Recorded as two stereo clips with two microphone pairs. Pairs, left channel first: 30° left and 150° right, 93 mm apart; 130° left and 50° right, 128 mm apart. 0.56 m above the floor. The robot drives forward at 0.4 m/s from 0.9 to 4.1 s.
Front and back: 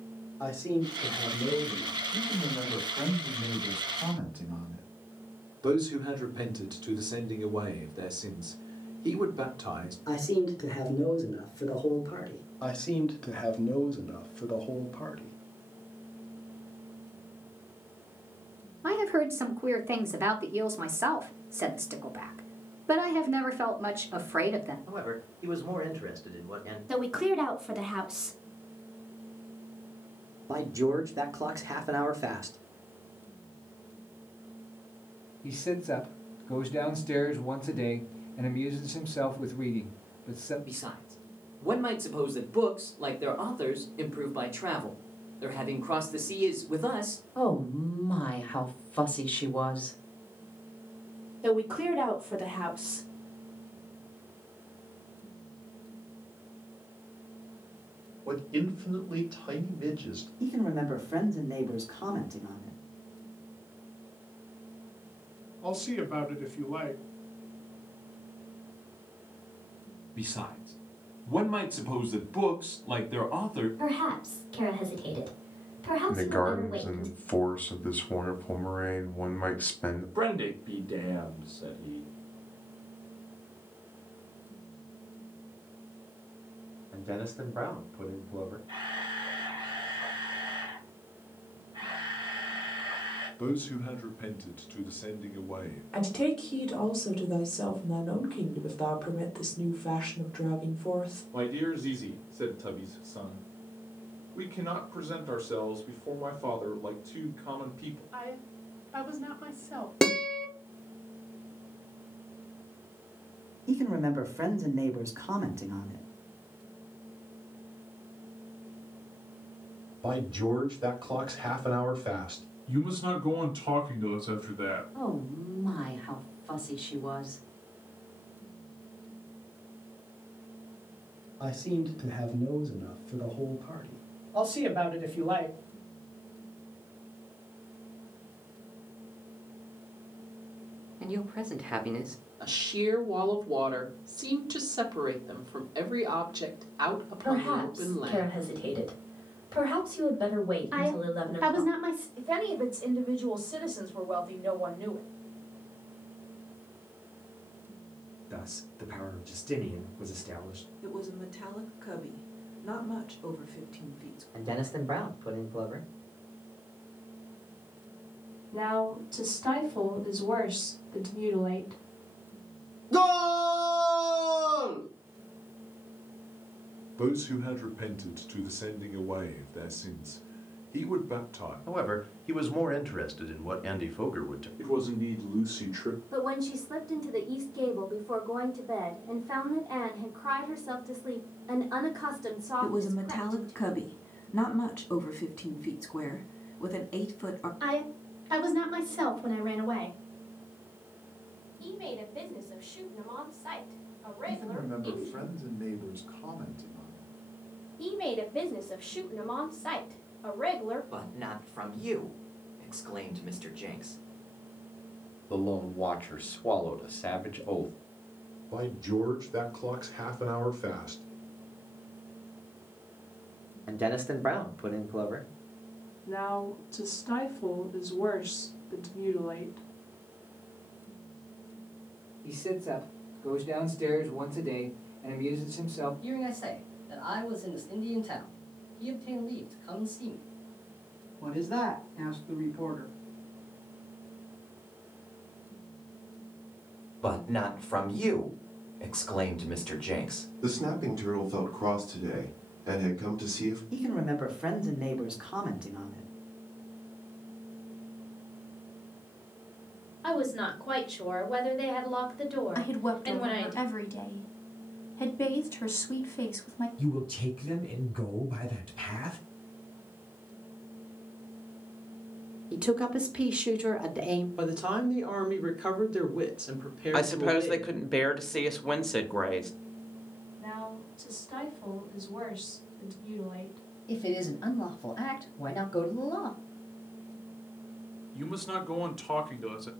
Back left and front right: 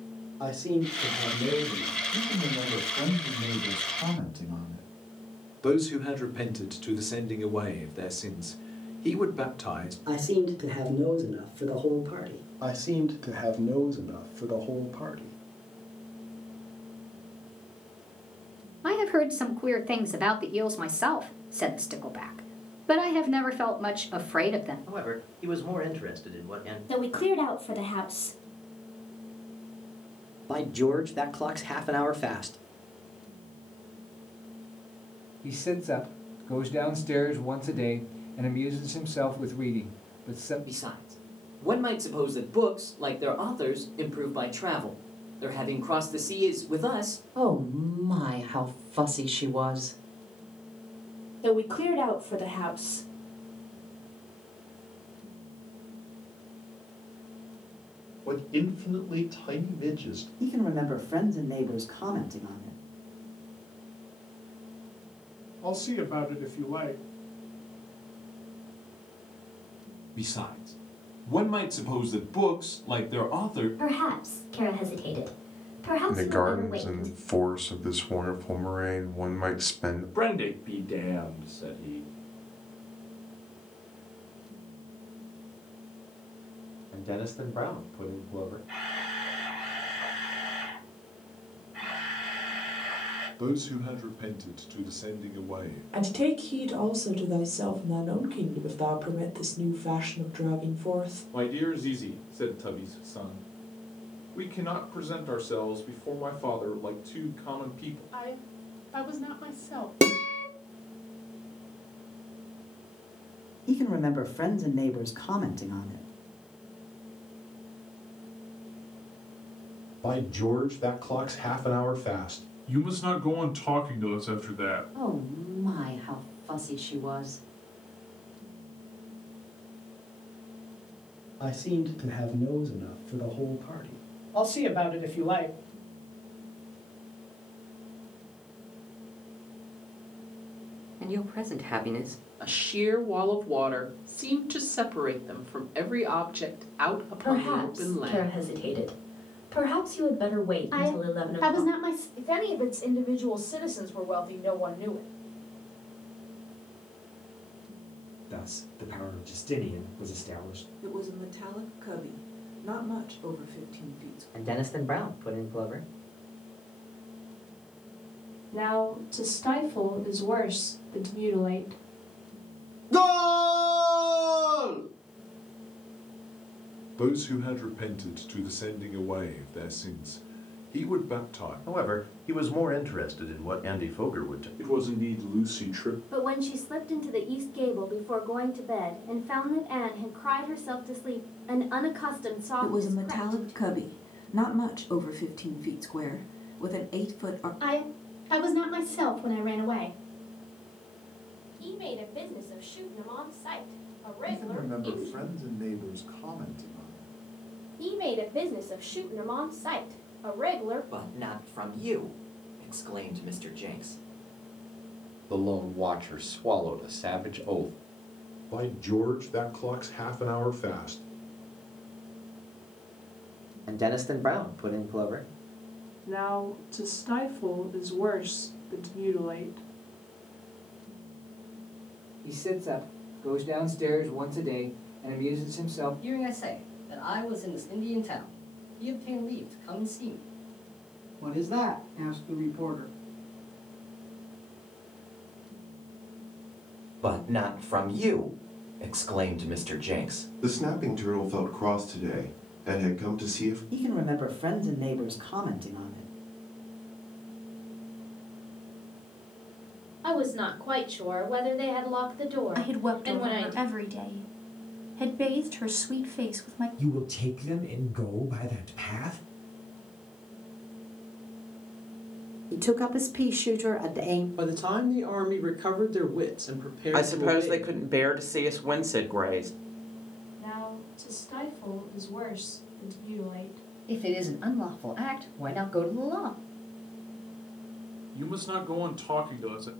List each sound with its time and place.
0.4 s a man speaking: 15° right, 1.7 m; by 2.0 s 25° right, 1.5 m
2.1 s a man speaking: 55° right, 2 m; by 4.9 s 80° right, 2.0 m
5.6 s a man speaking: 140° right, 0.9 m
10.1 s a man speaking: 10° right, 1.5 m
12.6 s a man speaking: 35° right, 0.8 m
18.8 s a woman speaking: 115° right, 0.7 m
24.9 s a man speaking: 125° right, 1.3 m
26.9 s a woman speaking: 130° left, 0.8 m
30.5 s a man speaking: 135° right, 0.7 m
35.4 s a man speaking: 60° left, 0.6 m
40.7 s a man speaking: 95° right, 1.0 m
47.4 s a woman speaking: 35° right, 1.0 m
51.4 s a woman speaking: 145° left, 1.7 m
58.2 s a man speaking: 175° right, 1.8 m
60.4 s a man speaking: 105° right, 1.4 m
65.6 s a man speaking: 125° left, 0.9 m
70.2 s a man speaking: 155° left, 1.2 m
73.8 s a woman speaking: 165° right, 2.5 m
76.1 s a man speaking: 35° left, 0.7 m
80.2 s a man speaking: 160° right, 1.7 m
86.9 s a man speaking: 160° left, 1.0 m
88.7 s a camera shutter: 140° right, 1.8 m
93.4 s a man speaking: 20° right, 0.8 m
95.9 s a woman speaking: 50° right, 1.2 m
101.3 s a man speaking: 175° right, 0.7 m
108.1 s a woman speaking: 170° left, 1.3 m
110.0 s a guitar: 50° right, 0.7 m
113.7 s a man speaking: straight behind, 0.8 m
120.0 s a man speaking: straight behind, 2 m
122.7 s a man speaking: 135° right, 1.7 m
124.9 s a woman speaking: 70° right, 2.0 m
131.4 s a man speaking: straight behind, 2.5 m
134.3 s a man speaking: 175° left, 2.5 m
141.0 s a man speaking: 85° right, 0.6 m
142.4 s a woman speaking: 120° right, 1.0 m
147.2 s a woman speaking: 160° right, 2.5 m
150.7 s a woman speaking: 160° left, 0.6 m
152.2 s a woman speaking: 175° right, 2.5 m
158.3 s a man speaking: 150° left, 1.6 m
160.8 s a woman speaking: 60° right, 0.9 m
164.3 s a man speaking: 155° right, 1.8 m
168.5 s a woman speaking: 170° right, 2.5 m
172.9 s a shout: 115° right, 1.1 m
177.0 s a man speaking: 170° right, 0.8 m
181.7 s a man speaking: 100° left, 0.6 m
184.6 s a man speaking: 105° right, 1.0 m
186.1 s a woman speaking: 125° right, 1.5 m
192.6 s a woman speaking: 85° left, 0.6 m
197.6 s a woman speaking: 175° left, 2 m
201.6 s a woman speaking: 170° left, 2 m
204.3 s a man speaking: 100° right, 1.0 m
207.8 s a woman speaking: 35° right, 0.9 m
210.9 s a man speaking: 70° right, 1.2 m
215.3 s a man speaking: 25° right, 0.8 m
218.5 s a man speaking: 170° right, 1.1 m
223.7 s a man speaking: 85° right, 0.8 m
226.1 s a woman speaking: 60° left, 0.9 m
232.2 s a man speaking: 95° right, 1.6 m
236.0 s a man speaking: 160° right, 2.5 m
241.2 s a man speaking: 45° right, 2 m
247.0 s a man speaking: 50° right, 1.7 m
250.4 s a man speaking: 130° right, 1.4 m
253.7 s a man speaking: 70° right, 1.1 m
260.0 s a woman speaking: 60° right, 1.3 m
262.6 s a woman speaking: 5° left, 0.8 m
266.8 s a man speaking: 175° right, 2.5 m
272.5 s a woman speaking: 80° right, 0.6 m
274.4 s a woman speaking: 70° right, 1.0 m
276.9 s a woman speaking: 45° right, 0.6 m
280.4 s a woman speaking: 170° right, 2.5 m
283.9 s a woman speaking: 10° left, 0.7 m
288.1 s a man speaking: 55° right, 0.7 m